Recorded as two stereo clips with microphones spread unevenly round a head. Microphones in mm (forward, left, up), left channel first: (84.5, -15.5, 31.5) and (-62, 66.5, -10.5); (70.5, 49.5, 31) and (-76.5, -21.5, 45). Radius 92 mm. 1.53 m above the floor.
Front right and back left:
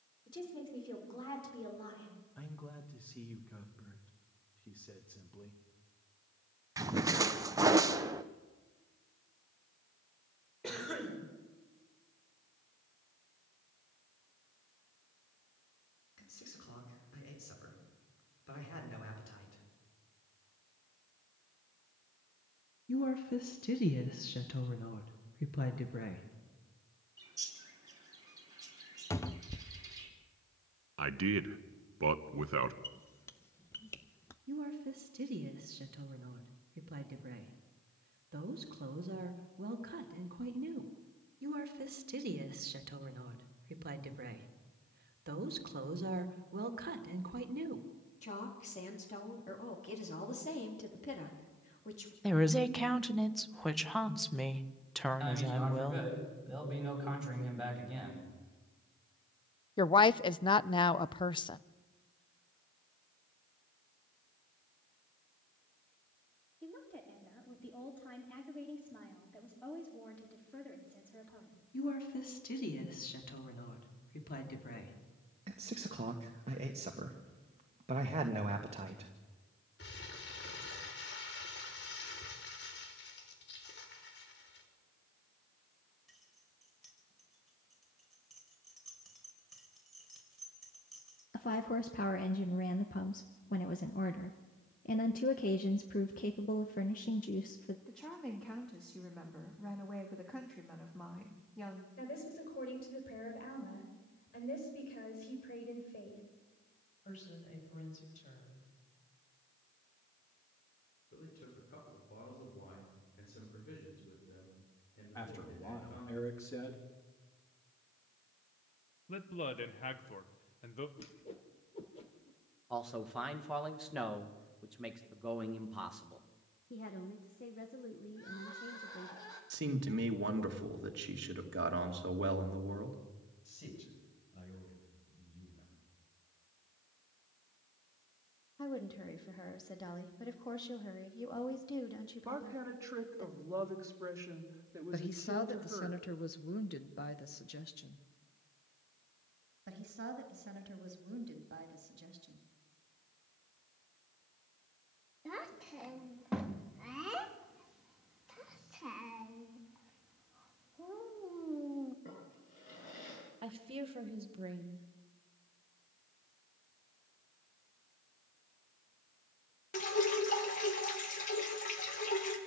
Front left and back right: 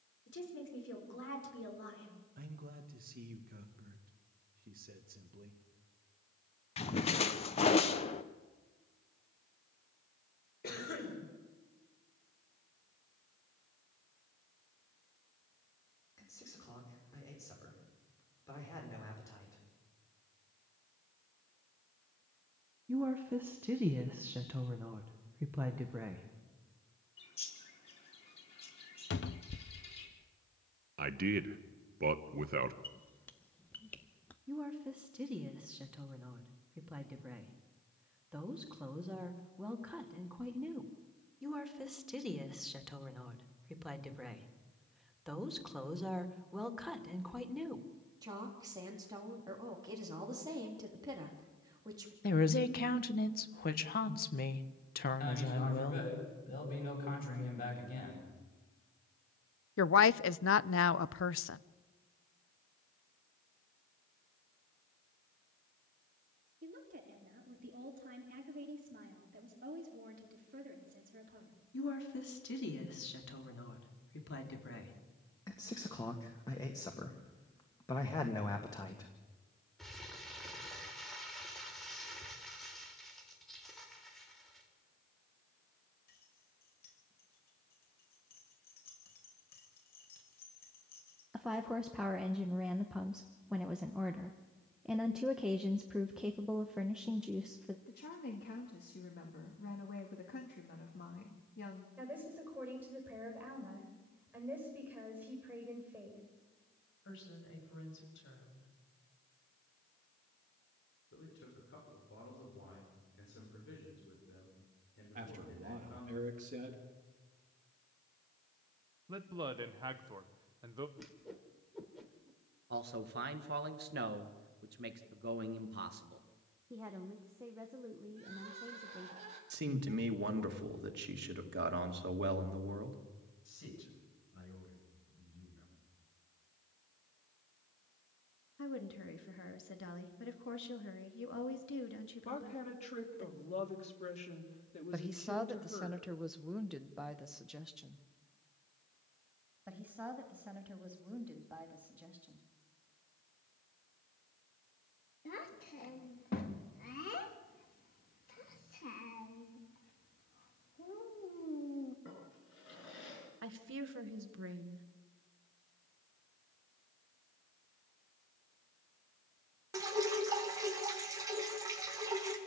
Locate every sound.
0.3 s a woman speaking: 35° left, 6 m
2.4 s a man speaking: 115° right, 2.5 m
6.8 s a splash: 80° left, 1.0 m
10.6 s a cough: 55° left, 6 m
16.2 s a man speaking: 45° right, 6.5 m
22.9 s a woman speaking: 75° right, 1.3 m
27.2 s a bird: 80° left, 4 m
29.1 s a cupboard door: 45° left, 0.8 m
31.0 s a man speaking: 175° left, 1.0 m
32.8 s a squeak: 55° right, 0.7 m
34.5 s a woman speaking: 120° left, 1.8 m
41.4 s a woman speaking: 120° left, 2 m
48.2 s a woman speaking: 85° right, 3.5 m
52.2 s a woman speaking: 60° left, 1.4 m
55.2 s a man speaking: 65° left, 9 m
59.8 s a woman speaking: 25° left, 0.6 m
66.6 s a woman speaking: 110° right, 4.5 m
71.7 s a woman speaking: 5° left, 3.5 m
75.5 s a man speaking: 95° left, 1.8 m
79.8 s crumpling: 65° right, 3.5 m
86.1 s keys jangling: 60° left, 5 m
91.3 s a woman speaking: 70° right, 1.0 m
97.9 s a woman speaking: 55° left, 2.5 m
102.0 s a woman speaking: 75° right, 6.5 m
107.0 s a woman speaking: 15° left, 8 m
111.1 s a man speaking: 5° left, 5.5 m
115.2 s a man speaking: 105° right, 3 m
119.1 s a man speaking: 85° right, 1.2 m
121.0 s a whoosh: 70° right, 1.8 m
122.7 s a man speaking: 120° right, 1.7 m
126.7 s a woman speaking: 75° right, 1.5 m
128.2 s crying: 100° right, 2.5 m
129.5 s a man speaking: 175° right, 1.9 m
133.4 s a man speaking: 20° left, 7 m
138.6 s a woman speaking: 35° left, 2.5 m
142.2 s a woman speaking: 75° left, 3 m
144.9 s a woman speaking: 65° right, 1.2 m
149.7 s a woman speaking: 125° left, 2 m
155.2 s a child speaking: 60° left, 2.5 m
162.1 s a drawer: 10° left, 9 m
163.4 s a woman speaking: 150° right, 1.8 m
169.7 s dripping: 80° right, 2.5 m